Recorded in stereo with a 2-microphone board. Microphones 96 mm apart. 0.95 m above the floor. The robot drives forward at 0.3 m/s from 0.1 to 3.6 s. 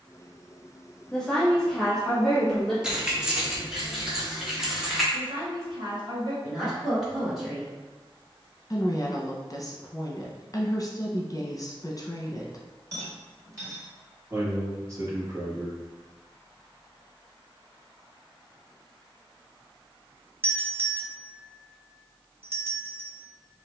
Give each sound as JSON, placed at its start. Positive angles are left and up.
{"t": 1.1, "sound": "a woman speaking", "side_deg": 5, "distance_m": 0.7}
{"t": 2.8, "sound": "keys jangling", "side_deg": -10, "distance_m": 0.9}
{"t": 5.1, "sound": "a woman speaking", "side_deg": -55, "distance_m": 1.9}
{"t": 6.4, "sound": "a woman speaking", "side_deg": -5, "distance_m": 2.0}
{"t": 8.7, "sound": "a woman speaking", "side_deg": 40, "distance_m": 0.7}
{"t": 12.9, "sound": "a rattle", "side_deg": -35, "distance_m": 1.4}
{"t": 14.3, "sound": "a man speaking", "side_deg": -35, "distance_m": 1.5}
{"t": 20.4, "sound": "a doorbell", "side_deg": -25, "distance_m": 0.7}